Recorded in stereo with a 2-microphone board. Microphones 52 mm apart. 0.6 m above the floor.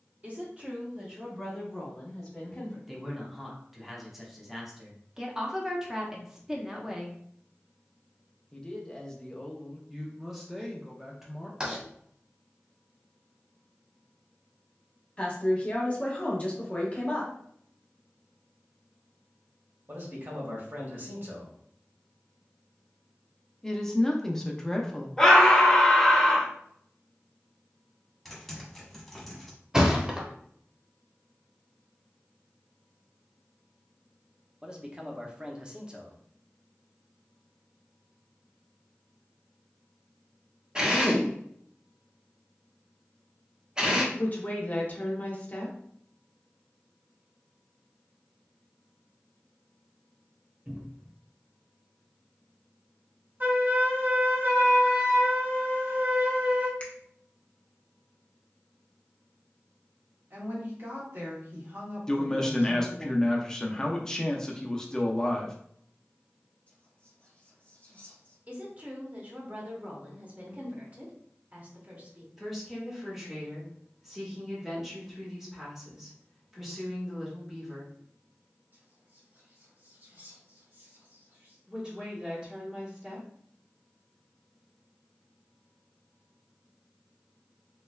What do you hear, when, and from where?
0.2 s a woman speaking: 35° right (ahead or behind), 1.2 m; by 2.8 s 10° left (ahead or behind), 1.5 m
2.9 s a man speaking: 5° right (ahead or behind), 1.0 m
5.2 s a woman speaking: 10° right (ahead or behind), 0.7 m
8.5 s a man speaking: 15° left (ahead or behind), 0.6 m
9.9 s a man speaking: 5° right (ahead or behind), 0.6 m
11.6 s writing: 20° right (ahead or behind), 1.4 m
15.2 s a woman speaking: 30° left (ahead or behind), 1.1 m
19.9 s a man speaking: 55° right (ahead or behind), 1.5 m
23.6 s a woman speaking: 10° left (ahead or behind), 0.5 m
25.2 s a scream: 10° left (ahead or behind), 1.1 m
28.2 s typing on a keyboard: 5° left (ahead or behind), 1.2 m
29.7 s a thud: 15° right (ahead or behind), 0.7 m
34.6 s a man speaking: 20° right (ahead or behind), 0.7 m
40.8 s a drill: 20° right (ahead or behind), 0.9 m
44.1 s a woman speaking: 40° left (ahead or behind), 1.0 m
50.6 s a cupboard door: 40° right (ahead or behind), 1.3 m
53.4 s a flute: 40° right (ahead or behind), 1.3 m
56.8 s a finger snap: 25° left (ahead or behind), 0.8 m
60.3 s a woman speaking: 55° right (ahead or behind), 1.5 m
62.1 s a man speaking: 15° left (ahead or behind), 0.6 m
66.7 s whispering: 35° left (ahead or behind), 1.5 m
68.5 s a woman speaking: 35° right (ahead or behind), 1.0 m
72.4 s a woman speaking: 5° right (ahead or behind), 1.4 m
78.7 s whispering: 50° right (ahead or behind), 1.7 m
81.7 s a woman speaking: 20° right (ahead or behind), 1.0 m